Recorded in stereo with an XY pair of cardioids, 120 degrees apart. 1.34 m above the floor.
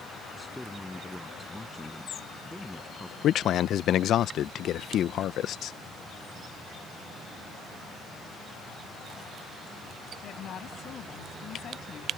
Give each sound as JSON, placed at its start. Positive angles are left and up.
{"t": 0.3, "sound": "a man speaking", "azimuth_deg": 5}
{"t": 3.2, "sound": "a man speaking", "azimuth_deg": 55}
{"t": 10.2, "sound": "a woman speaking", "azimuth_deg": 50}